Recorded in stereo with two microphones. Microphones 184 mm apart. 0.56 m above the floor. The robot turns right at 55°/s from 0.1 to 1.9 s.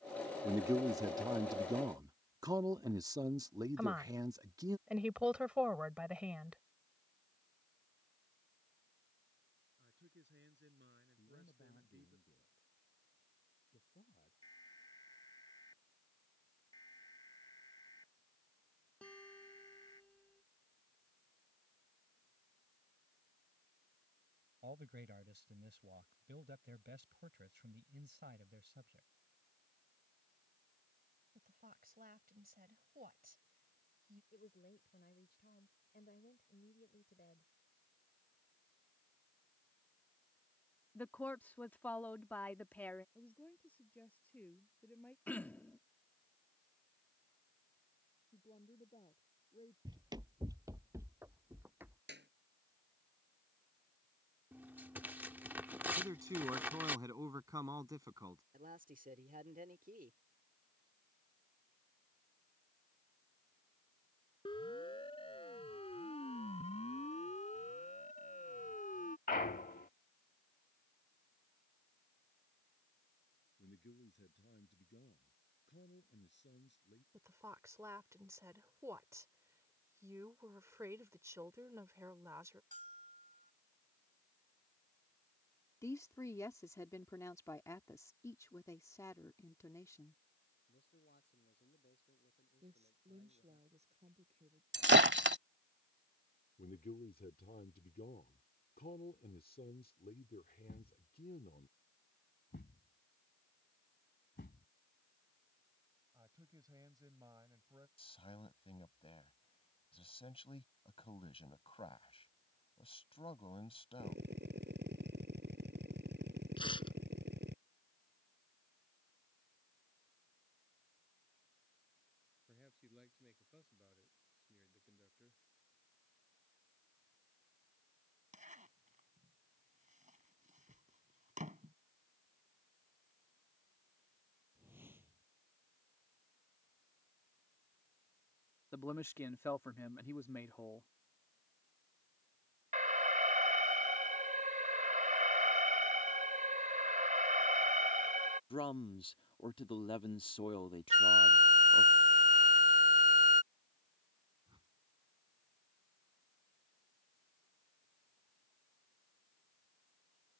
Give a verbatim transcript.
When the Ghillies had time to be gone, Connell and his sons laid Come their on. hands again. And he pulled her forward by the hand. I took his hands in mine and pressed them deep. The fog. All the great artists in this walk build up their best portraits from the inside of their subject. But the fox laughed and said, "What?" It was late when I reached home, and I went immediately to bed. The corpse was followed by the parrot. I was going to suggest, too, that it might... He blundered about. Wait. Hitherto our toil had overcome all difficulty. At last he said he hadn't any key. When the Ghillies had time to be gone, Connell and his sons lay... But the fox laughed and said, "What? You were afraid of the children of Herr Lazarus?" These three yeses had been pronounced by Athos, each with a sadder intonation. Mister Watson was in the basement with an instrument. This lynch-law was complicated. When the Ghillies had time to be gone, Connell and his sons laid their hands again on... I took his hands in mine and for a silent thing up there is essentially a collision, a crash, a struggle in stone. Perhaps you'd like to make a fuss about it, sneered the conductor. The blemished skin fell from him, and he was made whole. Drums, or to the leavened soil they trod, or...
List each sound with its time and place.
0.4 s a man speaking: 10° right (ahead or behind); by 4.8 s 20° right (ahead or behind)
3.8 s a woman speaking: 5° right (ahead or behind)
9.8 s a man speaking: 80° right
11.2 s a man speaking: 55° left (ahead or behind)
14.4 s an alarm: 20° left (ahead or behind)
19.0 s a guitar: 5° left (ahead or behind)
24.6 s a man speaking: 70° right (ahead or behind)
31.4 s a woman speaking: 55° right (ahead or behind)
34.3 s a woman speaking: 60° left (ahead or behind)
41.0 s a woman speaking: 10° left (ahead or behind)
43.1 s a woman speaking: 10° left (ahead or behind)
45.3 s throat clearing: 10° left (ahead or behind)
48.3 s a woman speaking: 30° left (ahead or behind)
49.9 s running footsteps: 25° right (ahead or behind); by 52.0 s 10° right (ahead or behind)
52.1 s a clap: 70° right (ahead or behind)
54.5 s tearing paper: 10° right (ahead or behind)
56.0 s a man speaking: 20° right (ahead or behind)
58.5 s a man speaking: 50° right (ahead or behind)
64.5 s a siren: 25° left (ahead or behind); by 69.2 s 45° left (ahead or behind)
69.3 s a clunk: 50° left (ahead or behind)
73.6 s a man speaking: 75° left (ahead or behind)
77.1 s a woman speaking: 15° right (ahead or behind)
82.7 s a bell: 45° right (ahead or behind)
85.8 s a woman speaking: 15° left (ahead or behind)
90.7 s a man speaking: 70° left (ahead or behind)
92.6 s a woman speaking: 35° right (ahead or behind)
94.7 s breaking glass: 75° right (ahead or behind)
96.6 s a man speaking: 55° left (ahead or behind)
100.7 s a thud: 65° left (ahead or behind)
106.1 s a man speaking: 20° right (ahead or behind)
108.0 s a man speaking: 30° left (ahead or behind)
114.0 s a drill: 70° right (ahead or behind)
116.6 s tearing paper: 25° left (ahead or behind)
122.5 s a man speaking: 5° right (ahead or behind)
128.3 s a zipper: 40° right (ahead or behind)
134.6 s a whoosh: 10° right (ahead or behind)
138.7 s a man speaking: 15° left (ahead or behind)
142.7 s an alarm: 45° right (ahead or behind)
148.5 s a man speaking: 30° left (ahead or behind)
150.9 s a flute: 40° right (ahead or behind)
154.5 s a whoosh: 25° right (ahead or behind)